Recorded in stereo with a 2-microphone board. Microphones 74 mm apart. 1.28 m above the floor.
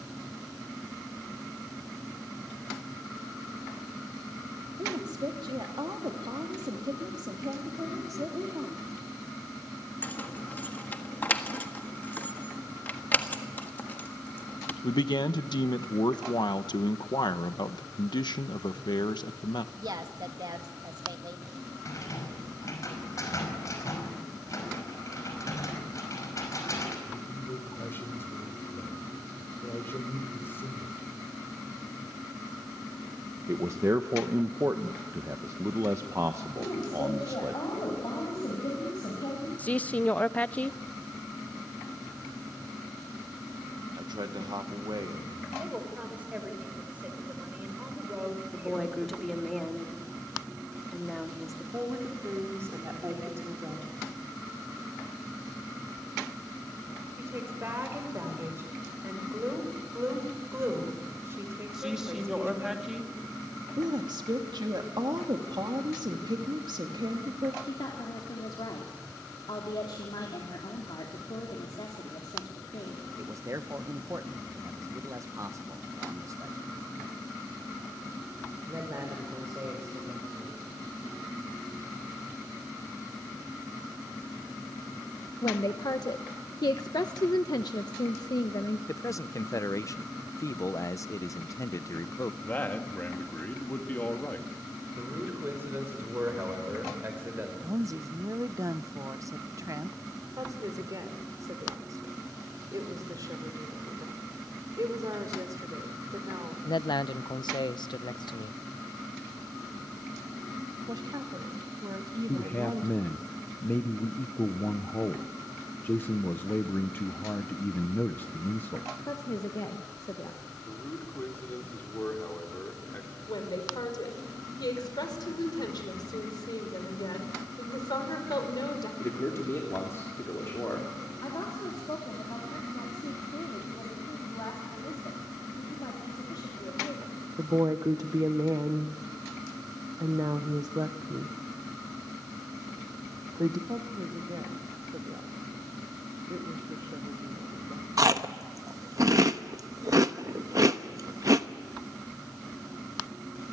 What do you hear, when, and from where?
4.8 s a woman speaking: 70° right (ahead or behind), 3.5 m; by 8.9 s 40° right (ahead or behind), 3.5 m
10.0 s keys jangling: 25° left (ahead or behind), 1.5 m
14.8 s a man speaking: 75° left (ahead or behind), 1.2 m
19.7 s a woman speaking: 60° right (ahead or behind), 2.5 m
21.9 s a rattle: 45° left (ahead or behind), 5 m
27.1 s a man speaking: 30° left (ahead or behind), 4 m
33.5 s a man speaking: 40° right (ahead or behind), 0.9 m
36.6 s a woman speaking: 75° left (ahead or behind), 6.5 m
39.6 s a man speaking: 20° left (ahead or behind), 0.5 m
44.0 s a man speaking: 70° right (ahead or behind), 1.5 m
45.6 s a woman speaking: 20° right (ahead or behind), 5 m
48.5 s a woman speaking: centre (ahead or behind), 3.5 m
51.7 s a woman speaking: 35° right (ahead or behind), 3.5 m
57.2 s a woman speaking: 35° right (ahead or behind), 6 m
61.7 s a man speaking: 5° right (ahead or behind), 3 m
63.8 s a woman speaking: 80° right, 3 m
67.6 s a woman speaking: 85° left, 3 m
73.2 s a man speaking: 45° right (ahead or behind), 1.0 m
78.7 s a man speaking: 40° right (ahead or behind), 5 m
85.4 s a woman speaking: 65° left (ahead or behind), 1.0 m
88.9 s a man speaking: 45° left (ahead or behind), 0.7 m
92.4 s a man speaking: 25° left (ahead or behind), 1.8 m
95.0 s a man speaking: 30° right (ahead or behind), 5 m
97.6 s a woman speaking: 50° right (ahead or behind), 0.6 m
100.4 s a woman speaking: 55° right (ahead or behind), 3.5 m
106.6 s a man speaking: 80° left, 0.5 m
110.9 s a woman speaking: 65° right (ahead or behind), 1.7 m
112.3 s a man speaking: 25° left (ahead or behind), 1.0 m
119.1 s a woman speaking: 55° left (ahead or behind), 1.6 m
120.7 s a man speaking: 25° left (ahead or behind), 4.5 m
123.3 s a woman speaking: 70° left (ahead or behind), 5 m
129.0 s a man speaking: 35° left (ahead or behind), 2.5 m
131.2 s a woman speaking: 70° left (ahead or behind), 3.5 m
137.4 s a woman speaking: 55° right (ahead or behind), 1.1 m
143.7 s a woman speaking: 70° right (ahead or behind), 1.5 m
148.0 s chewing: 50° right (ahead or behind), 0.9 m